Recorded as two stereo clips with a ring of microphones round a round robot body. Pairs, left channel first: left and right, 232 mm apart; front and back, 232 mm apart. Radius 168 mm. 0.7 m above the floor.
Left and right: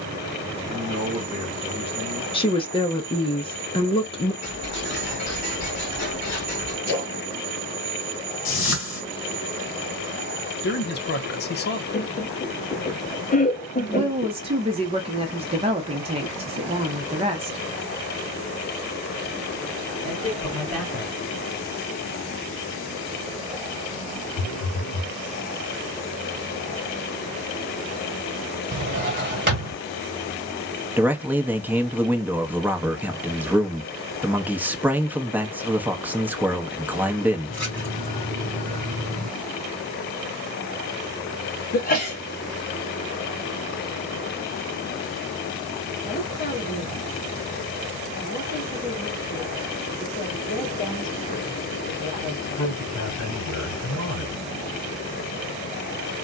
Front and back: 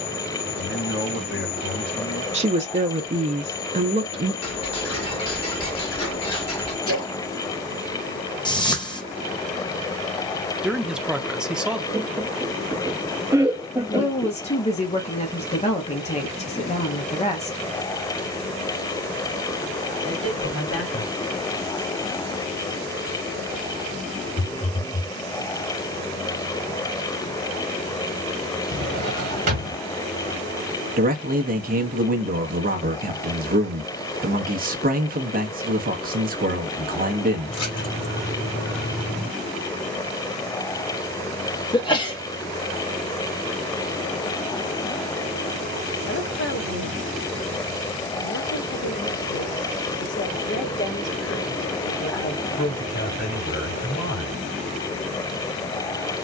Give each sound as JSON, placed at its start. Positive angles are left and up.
{"t": 0.6, "sound": "a man speaking", "azimuth_deg": -30, "distance_m": 0.9}
{"t": 2.3, "sound": "a woman speaking", "azimuth_deg": 145, "distance_m": 0.7}
{"t": 4.4, "sound": "ticking", "azimuth_deg": 25, "distance_m": 1.7}
{"t": 6.9, "sound": "a splash", "azimuth_deg": 5, "distance_m": 2.0}
{"t": 8.4, "sound": "a whoosh", "azimuth_deg": 70, "distance_m": 1.1}
{"t": 10.6, "sound": "a man speaking", "azimuth_deg": 95, "distance_m": 0.8}
{"t": 11.9, "sound": "laughter", "azimuth_deg": 110, "distance_m": 0.6}
{"t": 13.9, "sound": "a woman speaking", "azimuth_deg": -40, "distance_m": 0.7}
{"t": 20.0, "sound": "a man speaking", "azimuth_deg": 0, "distance_m": 2.5}
{"t": 24.4, "sound": "a phone buzzing", "azimuth_deg": 60, "distance_m": 1.0}
{"t": 28.7, "sound": "a drawer", "azimuth_deg": -130, "distance_m": 1.3}
{"t": 31.0, "sound": "a man speaking", "azimuth_deg": -170, "distance_m": 0.9}
{"t": 37.5, "sound": "a splash", "azimuth_deg": 5, "distance_m": 2.0}
{"t": 41.7, "sound": "a sneeze", "azimuth_deg": 65, "distance_m": 0.7}
{"t": 46.1, "sound": "a woman speaking", "azimuth_deg": 30, "distance_m": 1.7}
{"t": 52.6, "sound": "a man speaking", "azimuth_deg": 30, "distance_m": 2.5}